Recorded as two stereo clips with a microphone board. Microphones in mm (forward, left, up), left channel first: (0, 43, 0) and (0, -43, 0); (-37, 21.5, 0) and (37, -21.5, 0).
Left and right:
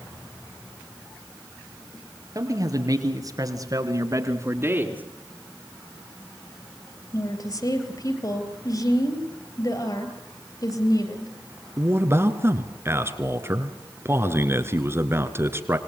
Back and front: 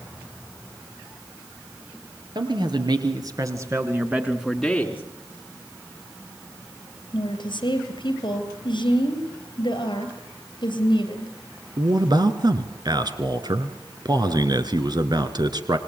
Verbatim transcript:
Something has been making its presence felt in your bedroom for days. In order to save the people, Jeanne d'Arc is needed. What about them? Asked Walter, pausing as he was about to strike.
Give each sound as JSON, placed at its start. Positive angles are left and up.
{"t": 2.4, "sound": "a man speaking", "azimuth_deg": -45, "distance_m": 3.5}
{"t": 7.1, "sound": "a woman speaking", "azimuth_deg": 130, "distance_m": 3.0}
{"t": 11.8, "sound": "a man speaking", "azimuth_deg": -35, "distance_m": 1.7}